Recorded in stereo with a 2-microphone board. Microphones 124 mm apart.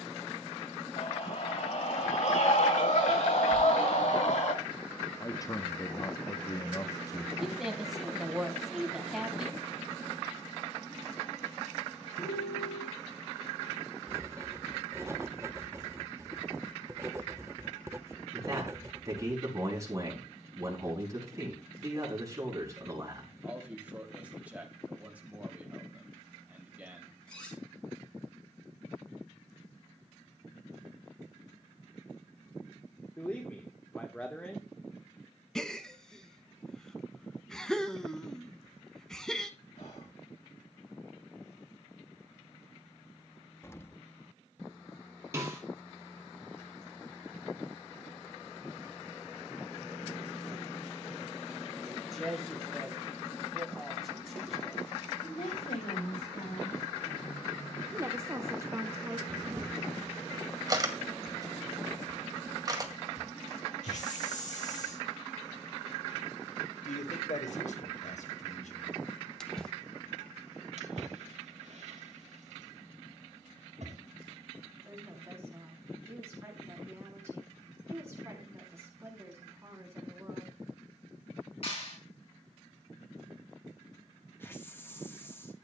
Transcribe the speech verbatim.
I turned, but not quickly enough to... You've never seen the works either, have you? With that, they gave the boy a swing, one holding to the feet, the other the shoulders of the lad. All too shortless to check, but once more we held them. And again. Believe me, my brethren, Jesuit was put off to teach them. Amazing on this guy. Never saw such fun type. Yes! Do you think that is useful? Asked Luigi. There's no place now. He was frightened of reality. He was frightened of the splendors and horrors of the world.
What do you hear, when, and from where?
1.0 s a scream: 70° left (ahead or behind), 5 m; by 4.5 s 85° left, 8.5 m
3.5 s a squeak: 10° right (ahead or behind), 4.5 m
5.2 s a man speaking: 30° left (ahead or behind), 0.5 m
7.4 s a woman speaking: centre (ahead or behind), 3.5 m
12.2 s a piano: 65° left (ahead or behind), 2.5 m
14.1 s writing: 25° right (ahead or behind), 0.5 m
18.3 s a man speaking: 25° right (ahead or behind), 5.5 m
23.4 s a man speaking: 10° right (ahead or behind), 3 m
27.3 s cutlery clinking: 10° left (ahead or behind), 6.5 m
33.2 s a man speaking: 10° left (ahead or behind), 1.5 m
35.5 s a gasp: 5° left (ahead or behind), 1.1 m
39.8 s whispering: 75° left (ahead or behind), 4 m
43.6 s an explosion: 20° left (ahead or behind), 0.6 m
45.3 s a snare drum: 20° right (ahead or behind), 4.5 m
51.8 s a man speaking: centre (ahead or behind), 4.5 m
55.2 s a woman speaking: 65° left (ahead or behind), 3 m
57.9 s a woman speaking: 20° right (ahead or behind), 0.9 m
59.3 s a camera shutter: 30° right (ahead or behind), 2.0 m
63.8 s a hiss: 80° left, 4 m
66.8 s a man speaking: 75° left (ahead or behind), 2.5 m
69.4 s a splash: 5° left (ahead or behind), 1.2 m
70.8 s a splash: 70° right (ahead or behind), 3.5 m
74.8 s a woman speaking: 20° right (ahead or behind), 6 m
81.6 s a clap: 55° left (ahead or behind), 5.5 m
84.4 s a hiss: 20° left (ahead or behind), 1.3 m